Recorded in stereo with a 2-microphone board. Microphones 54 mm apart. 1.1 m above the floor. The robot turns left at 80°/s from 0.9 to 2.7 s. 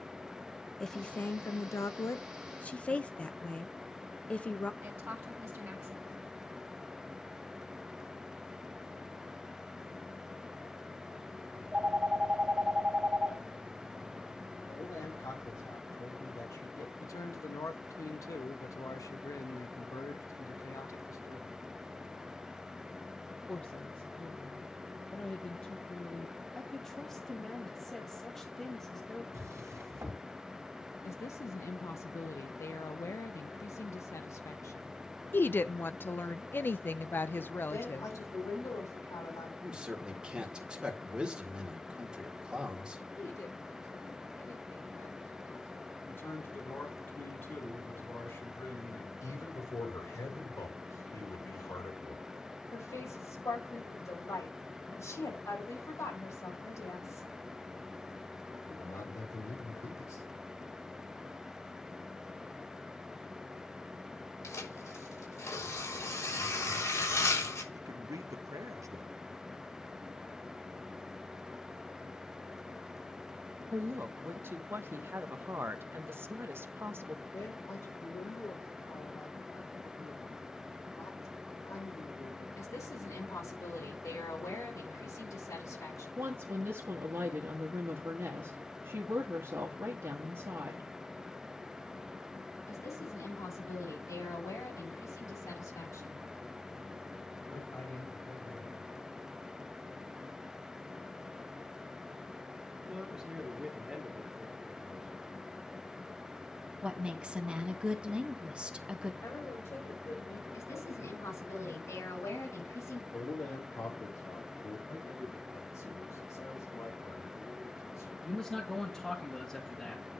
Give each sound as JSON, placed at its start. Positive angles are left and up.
{"t": 0.8, "sound": "a woman speaking", "side_deg": 10, "distance_m": 0.7}
{"t": 4.8, "sound": "a woman speaking", "side_deg": -50, "distance_m": 2.0}
{"t": 11.5, "sound": "a phone ringing", "side_deg": -30, "distance_m": 1.9}
{"t": 14.7, "sound": "a man speaking", "side_deg": 70, "distance_m": 2.0}
{"t": 17.0, "sound": "a man speaking", "side_deg": 80, "distance_m": 1.0}
{"t": 23.5, "sound": "a woman speaking", "side_deg": 25, "distance_m": 1.1}
{"t": 26.6, "sound": "a woman speaking", "side_deg": 5, "distance_m": 1.6}
{"t": 29.3, "sound": "a drawer", "side_deg": -70, "distance_m": 2.5}
{"t": 31.0, "sound": "a woman speaking", "side_deg": 60, "distance_m": 0.6}
{"t": 35.3, "sound": "a woman speaking", "side_deg": 40, "distance_m": 0.5}
{"t": 37.7, "sound": "a woman speaking", "side_deg": 80, "distance_m": 5.0}
{"t": 39.6, "sound": "a man speaking", "side_deg": -15, "distance_m": 1.8}
{"t": 43.2, "sound": "a woman speaking", "side_deg": 70, "distance_m": 2.5}
{"t": 46.1, "sound": "a man speaking", "side_deg": 50, "distance_m": 3.5}
{"t": 49.2, "sound": "a man speaking", "side_deg": 80, "distance_m": 3.0}
{"t": 52.7, "sound": "a woman speaking", "side_deg": 65, "distance_m": 6.5}
{"t": 58.6, "sound": "a man speaking", "side_deg": 70, "distance_m": 2.0}
{"t": 64.4, "sound": "tearing paper", "side_deg": 65, "distance_m": 4.5}
{"t": 67.7, "sound": "a man speaking", "side_deg": -80, "distance_m": 0.9}
{"t": 73.7, "sound": "a woman speaking", "side_deg": -45, "distance_m": 0.8}
{"t": 77.3, "sound": "a woman speaking", "side_deg": 85, "distance_m": 1.8}
{"t": 82.6, "sound": "a woman speaking", "side_deg": 75, "distance_m": 4.5}
{"t": 86.2, "sound": "a woman speaking", "side_deg": -65, "distance_m": 1.4}
{"t": 92.7, "sound": "a woman speaking", "side_deg": 70, "distance_m": 6.5}
{"t": 97.5, "sound": "a man speaking", "side_deg": 35, "distance_m": 2.5}
{"t": 102.9, "sound": "a man speaking", "side_deg": -15, "distance_m": 1.4}
{"t": 106.8, "sound": "a woman speaking", "side_deg": -20, "distance_m": 1.0}
{"t": 109.2, "sound": "a woman speaking", "side_deg": 60, "distance_m": 4.5}
{"t": 110.5, "sound": "a woman speaking", "side_deg": 60, "distance_m": 6.5}
{"t": 113.1, "sound": "a man speaking", "side_deg": 70, "distance_m": 1.9}
{"t": 114.9, "sound": "a man speaking", "side_deg": 60, "distance_m": 5.5}
{"t": 118.2, "sound": "a man speaking", "side_deg": 10, "distance_m": 1.4}